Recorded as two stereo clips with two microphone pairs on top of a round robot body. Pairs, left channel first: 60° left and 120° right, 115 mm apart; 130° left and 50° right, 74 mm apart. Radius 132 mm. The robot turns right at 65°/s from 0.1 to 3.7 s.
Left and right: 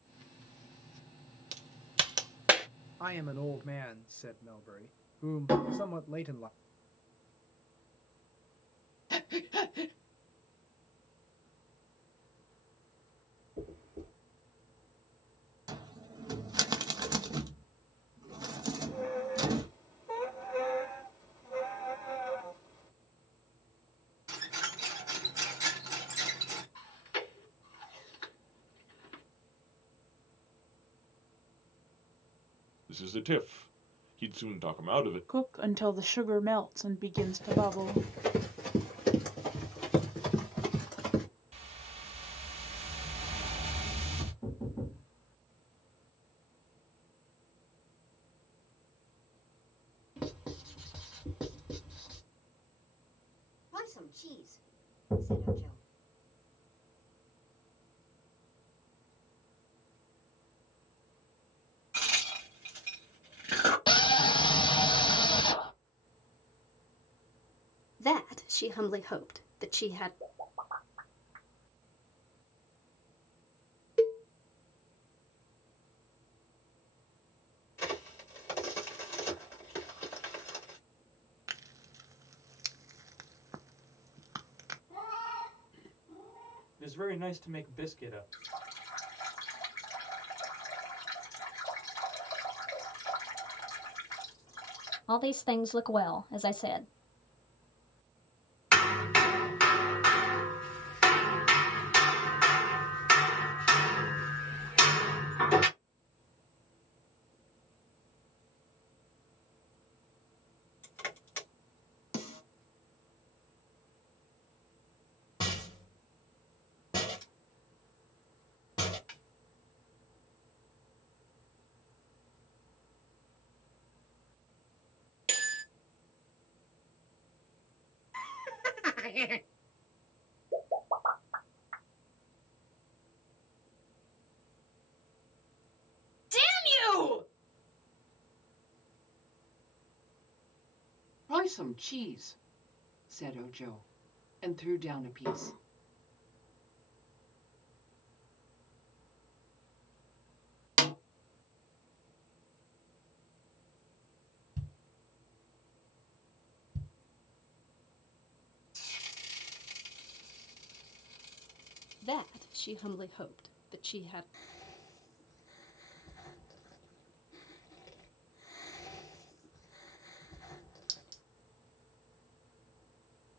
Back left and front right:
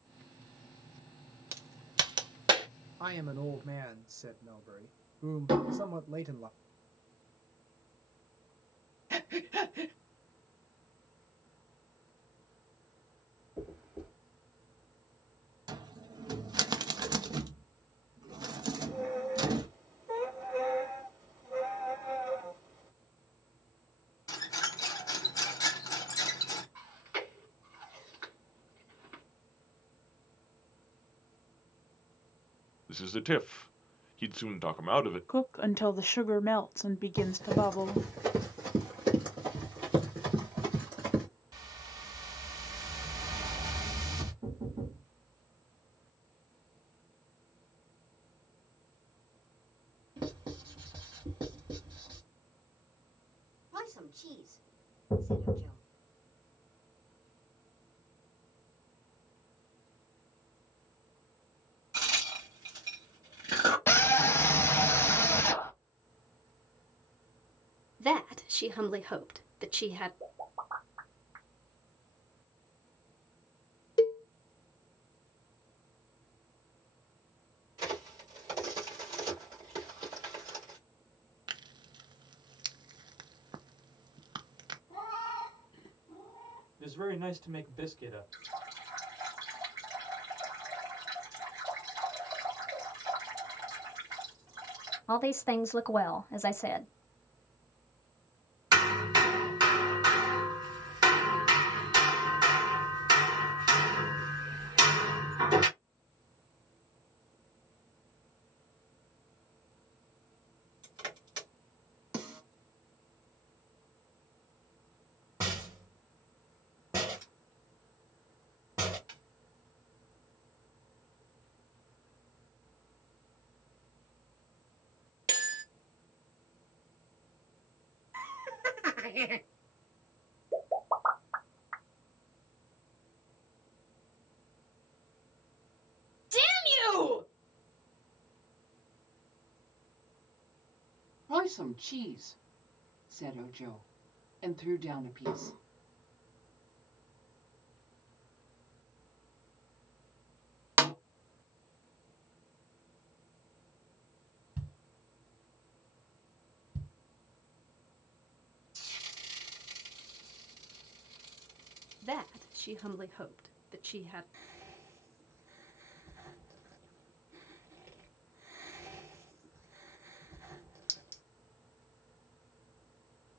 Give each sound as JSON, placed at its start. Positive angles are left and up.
{"t": 1.5, "sound": "a crack", "azimuth_deg": -110, "distance_m": 0.6}
{"t": 3.0, "sound": "a man speaking", "azimuth_deg": -65, "distance_m": 0.6}
{"t": 5.5, "sound": "dishes clattering", "azimuth_deg": -45, "distance_m": 0.9}
{"t": 9.1, "sound": "breathing", "azimuth_deg": 5, "distance_m": 0.7}
{"t": 13.6, "sound": "a dropped coin", "azimuth_deg": -125, "distance_m": 1.0}
{"t": 15.7, "sound": "a cupboard door", "azimuth_deg": -70, "distance_m": 0.7}
{"t": 18.7, "sound": "a squeak", "azimuth_deg": 5, "distance_m": 1.8}
{"t": 24.3, "sound": "a squeak", "azimuth_deg": 175, "distance_m": 0.7}
{"t": 26.8, "sound": "chewing", "azimuth_deg": 10, "distance_m": 2.0}
{"t": 32.9, "sound": "a man speaking", "azimuth_deg": -150, "distance_m": 0.6}
{"t": 35.3, "sound": "a woman speaking", "azimuth_deg": 180, "distance_m": 0.5}
{"t": 37.2, "sound": "running footsteps", "azimuth_deg": 140, "distance_m": 1.0}
{"t": 41.5, "sound": "a whoosh", "azimuth_deg": -85, "distance_m": 0.9}
{"t": 44.4, "sound": "knocking", "azimuth_deg": -15, "distance_m": 1.5}
{"t": 50.2, "sound": "writing", "azimuth_deg": -35, "distance_m": 1.8}
{"t": 53.7, "sound": "a woman speaking", "azimuth_deg": -5, "distance_m": 1.9}
{"t": 55.1, "sound": "knocking", "azimuth_deg": 150, "distance_m": 0.8}
{"t": 61.9, "sound": "a crack", "azimuth_deg": -55, "distance_m": 0.9}
{"t": 63.9, "sound": "a scream", "azimuth_deg": 90, "distance_m": 0.7}
{"t": 68.0, "sound": "a woman speaking", "azimuth_deg": 15, "distance_m": 0.9}
{"t": 70.2, "sound": "a pop", "azimuth_deg": -85, "distance_m": 0.8}
{"t": 74.0, "sound": "a cowbell", "azimuth_deg": 160, "distance_m": 0.6}
{"t": 77.8, "sound": "a crack", "azimuth_deg": -10, "distance_m": 2.0}
{"t": 81.5, "sound": "tearing paper", "azimuth_deg": -60, "distance_m": 0.5}
{"t": 84.9, "sound": "a cat meowing", "azimuth_deg": 110, "distance_m": 0.7}
{"t": 86.8, "sound": "a man speaking", "azimuth_deg": -15, "distance_m": 2.0}
{"t": 88.3, "sound": "a running tap", "azimuth_deg": -5, "distance_m": 1.8}
{"t": 95.1, "sound": "a woman speaking", "azimuth_deg": 95, "distance_m": 0.7}
{"t": 98.7, "sound": "hammering", "azimuth_deg": -20, "distance_m": 1.8}
{"t": 110.8, "sound": "crushing", "azimuth_deg": -15, "distance_m": 1.3}
{"t": 112.1, "sound": "a snare drum", "azimuth_deg": 20, "distance_m": 1.4}
{"t": 115.4, "sound": "a rattle", "azimuth_deg": 10, "distance_m": 0.8}
{"t": 119.1, "sound": "a snare drum", "azimuth_deg": -20, "distance_m": 2.5}
{"t": 125.3, "sound": "a bell", "azimuth_deg": -80, "distance_m": 0.6}
{"t": 128.1, "sound": "laughter", "azimuth_deg": -15, "distance_m": 0.6}
{"t": 130.5, "sound": "a pop", "azimuth_deg": -135, "distance_m": 0.9}
{"t": 136.3, "sound": "a shout", "azimuth_deg": -20, "distance_m": 2.5}
{"t": 141.3, "sound": "a woman speaking", "azimuth_deg": -35, "distance_m": 1.9}
{"t": 145.2, "sound": "dishes clattering", "azimuth_deg": -20, "distance_m": 0.7}
{"t": 150.8, "sound": "a snare drum", "azimuth_deg": -110, "distance_m": 0.5}
{"t": 154.6, "sound": "a thud", "azimuth_deg": -115, "distance_m": 1.4}
{"t": 158.7, "sound": "frying", "azimuth_deg": -5, "distance_m": 2.5}
{"t": 162.0, "sound": "a woman speaking", "azimuth_deg": 15, "distance_m": 0.5}
{"t": 164.3, "sound": "whispering", "azimuth_deg": 0, "distance_m": 0.8}
{"t": 170.9, "sound": "a clink", "azimuth_deg": -165, "distance_m": 0.7}